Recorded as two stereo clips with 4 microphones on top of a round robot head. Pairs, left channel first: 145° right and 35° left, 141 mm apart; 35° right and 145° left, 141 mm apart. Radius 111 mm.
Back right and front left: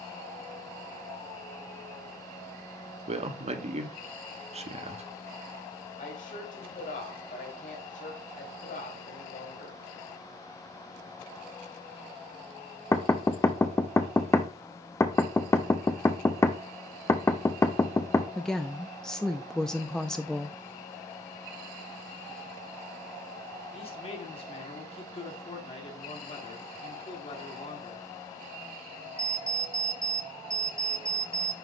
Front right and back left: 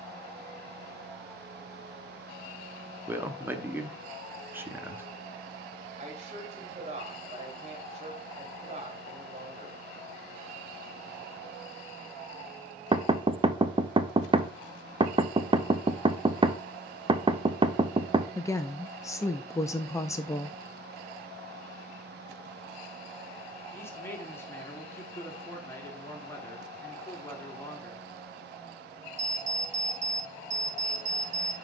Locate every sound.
3.1 s a man speaking: 70° left, 1.1 m
6.0 s a woman speaking: 170° right, 3 m
12.9 s knocking: 160° left, 0.8 m
18.4 s a woman speaking: 65° right, 0.6 m
23.7 s a man speaking: 105° right, 2 m
29.2 s an alarm clock: 105° left, 0.8 m